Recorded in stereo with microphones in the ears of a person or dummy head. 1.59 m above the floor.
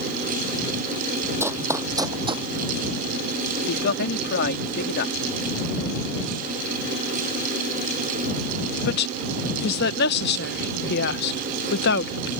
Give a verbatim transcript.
got any pride in doing that? But is that necessary? He asked, without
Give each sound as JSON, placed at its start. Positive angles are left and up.
{"t": 1.4, "sound": "running footsteps", "side_deg": -15}
{"t": 3.6, "sound": "a man speaking", "side_deg": 60}
{"t": 8.9, "sound": "a woman speaking", "side_deg": 60}